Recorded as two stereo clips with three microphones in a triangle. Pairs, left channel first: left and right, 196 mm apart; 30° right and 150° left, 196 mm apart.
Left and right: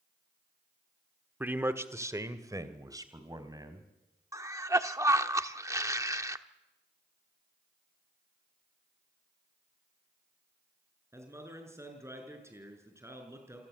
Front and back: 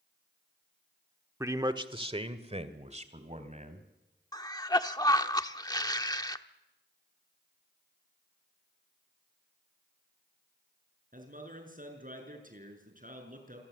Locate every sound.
1.4 s a man speaking: 155° right, 1.2 m; by 3.9 s 160° right, 3.5 m
4.3 s a cough: 50° right, 1.0 m
11.1 s a man speaking: 165° right, 6.5 m